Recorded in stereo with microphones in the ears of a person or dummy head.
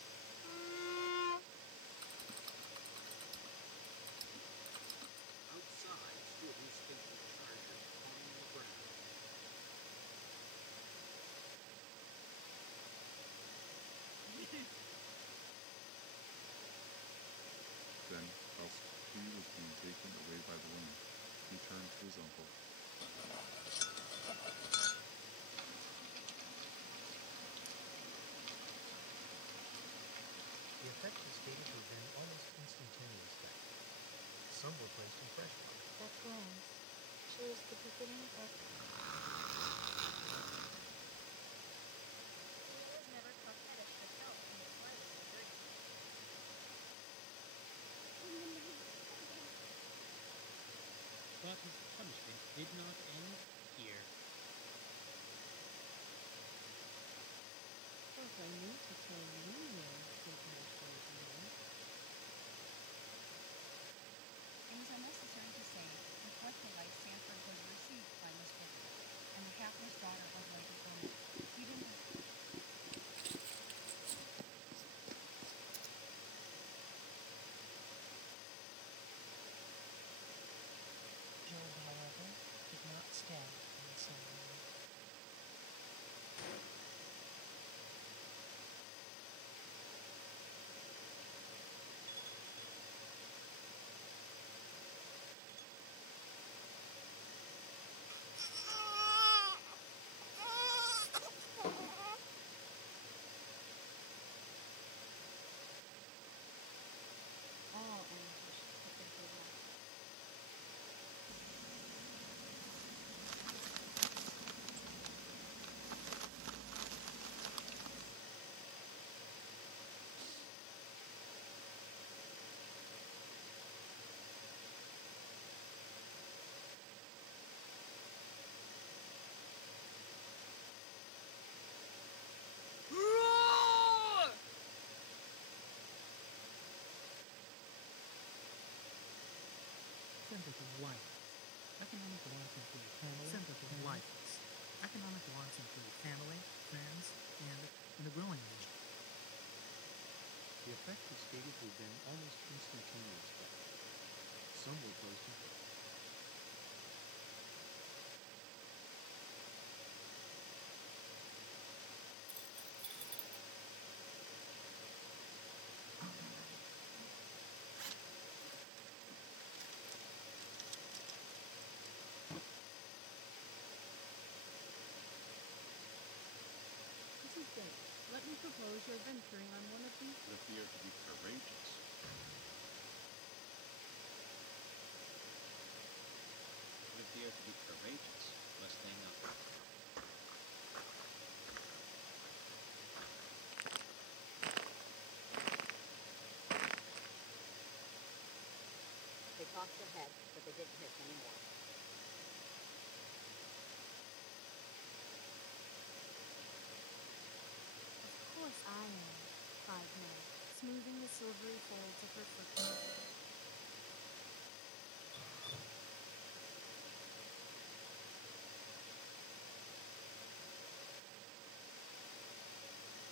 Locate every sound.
0.4 s a shout: 80° left; by 1.5 s 70° left (ahead or behind)
2.0 s typing on a keyboard: 25° right (ahead or behind)
5.5 s a man speaking: 70° right (ahead or behind)
14.3 s a giggle: 75° right (ahead or behind)
18.1 s a man speaking: 55° right (ahead or behind)
23.0 s cutlery clinking: 25° left (ahead or behind)
25.5 s frying: 45° right (ahead or behind)
30.8 s a man speaking: 75° right (ahead or behind)
36.0 s a woman speaking: 25° right (ahead or behind)
38.6 s a zipper: 80° right
42.7 s a woman speaking: 55° right (ahead or behind)
48.2 s a woman speaking: 15° right (ahead or behind)
51.4 s a man speaking: 45° right (ahead or behind)
58.1 s a woman speaking: 45° right (ahead or behind)
64.7 s a woman speaking: 50° right (ahead or behind)
71.0 s tapping: 20° right (ahead or behind)
72.9 s crumpling: 30° right (ahead or behind)
74.4 s footsteps: 40° right (ahead or behind); by 75.5 s 50° right (ahead or behind)
75.7 s scissors: 80° right
81.5 s a woman speaking: 40° right (ahead or behind)
86.4 s a gunshot: 45° left (ahead or behind)
92.1 s a bell: 15° right (ahead or behind)
98.1 s a baby crying: 20° right (ahead or behind)
101.6 s dishes clattering: 25° left (ahead or behind)
107.7 s a woman speaking: 40° right (ahead or behind)
111.3 s crumpling: 85° right
120.2 s breathing: 75° right (ahead or behind)
132.9 s a shout: 55° left (ahead or behind)
140.2 s a man speaking: 35° right (ahead or behind)
143.2 s a man speaking: 65° left (ahead or behind)
150.7 s a man speaking: 55° right (ahead or behind)
162.3 s keys jangling: 30° right (ahead or behind)
166.0 s a running tap: 65° right (ahead or behind)
167.7 s a zipper: 70° right (ahead or behind)
172.3 s a drawer: 10° left (ahead or behind)
177.2 s a woman speaking: 55° right (ahead or behind)
180.2 s a man speaking: 85° right
182.0 s an explosion: 65° right (ahead or behind)
186.9 s a man speaking: 75° right (ahead or behind)
189.2 s footsteps: 70° right (ahead or behind)
193.5 s a crack: 40° right (ahead or behind)
199.4 s a woman speaking: 5° right (ahead or behind)
208.0 s a woman speaking: 80° left
212.6 s a chime: 20° right (ahead or behind)
215.0 s dripping: 5° left (ahead or behind)